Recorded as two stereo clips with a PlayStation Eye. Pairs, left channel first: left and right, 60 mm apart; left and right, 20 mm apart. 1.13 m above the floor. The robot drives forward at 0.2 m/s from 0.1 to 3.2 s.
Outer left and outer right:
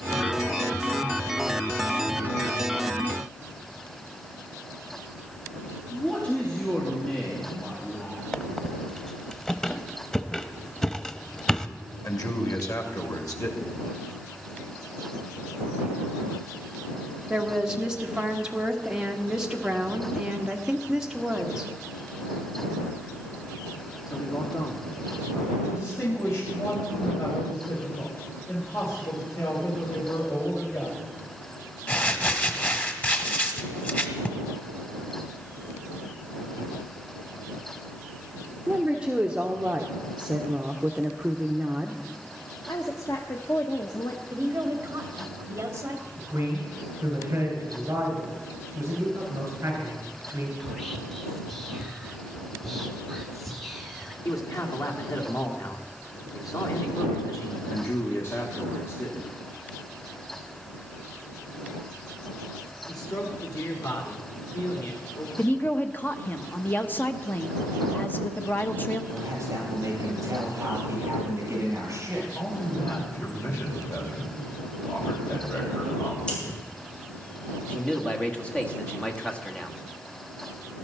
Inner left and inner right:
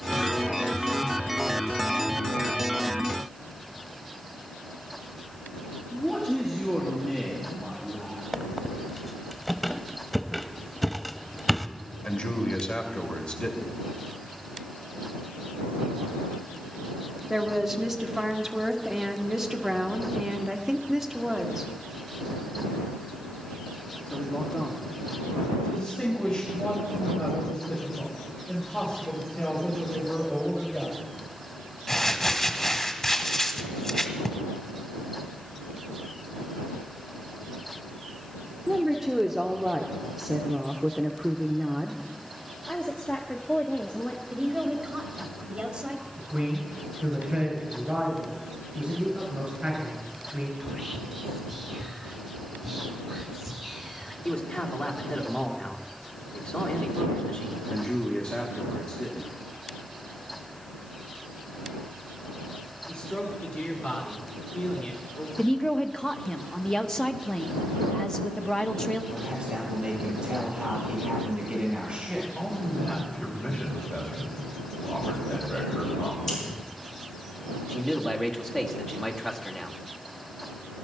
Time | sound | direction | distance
5.9 | a man speaking | 15° left (ahead or behind) | 2.5 m
8.3 | a squeak | 10° left (ahead or behind) | 0.6 m
12.0 | a man speaking | 70° left (ahead or behind) | 2.5 m
17.3 | a woman speaking | 10° right (ahead or behind) | 1.6 m
24.1 | a man speaking | 70° left (ahead or behind) | 2 m
25.6 | a man speaking | 60° left (ahead or behind) | 4.5 m
31.9 | crumpling | 30° left (ahead or behind) | 1.1 m
38.7 | a woman speaking | 20° right (ahead or behind) | 1.1 m
42.7 | a woman speaking | 60° left (ahead or behind) | 1.0 m
44.3 | a woman speaking | 45° right (ahead or behind) | 2.5 m
46.2 | a man speaking | 55° right (ahead or behind) | 5.5 m
50.6 | whispering | centre (ahead or behind) | 1.7 m
54.2 | a man speaking | 80° left | 2.5 m
57.7 | a man speaking | 45° left (ahead or behind) | 1.4 m
62.9 | a man speaking | 80° left | 3.5 m
65.4 | a woman speaking | 30° left (ahead or behind) | 1.0 m
69.1 | a man speaking | 55° right (ahead or behind) | 7.5 m
72.3 | a man speaking | 50° left (ahead or behind) | 4.5 m
76.3 | scissors | 20° left (ahead or behind) | 6 m
77.7 | a man speaking | 20° left (ahead or behind) | 1.8 m